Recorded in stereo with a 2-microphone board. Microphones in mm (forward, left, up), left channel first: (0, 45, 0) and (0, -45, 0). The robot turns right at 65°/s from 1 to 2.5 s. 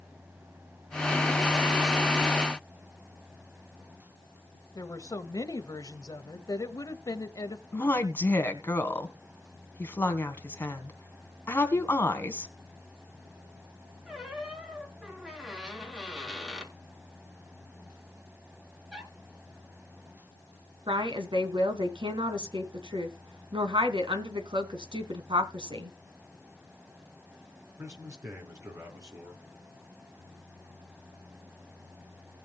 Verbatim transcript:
There were so many versions of it that it would have been an edifice. My dear girl, he flung out his hand. Have you eyes? Try as they will, they cannot escape the truth, nor hide it under the cloak of stupid hypocrisy. Christmas Day, Mister Vavasor.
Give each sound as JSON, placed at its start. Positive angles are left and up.
{"t": 4.8, "sound": "a woman speaking", "side_deg": 45, "distance_m": 1.4}
{"t": 7.7, "sound": "a woman speaking", "side_deg": 25, "distance_m": 2.0}
{"t": 14.1, "sound": "a squeak", "side_deg": -10, "distance_m": 3.5}
{"t": 20.9, "sound": "a woman speaking", "side_deg": -65, "distance_m": 2.5}
{"t": 27.8, "sound": "a man speaking", "side_deg": -35, "distance_m": 4.5}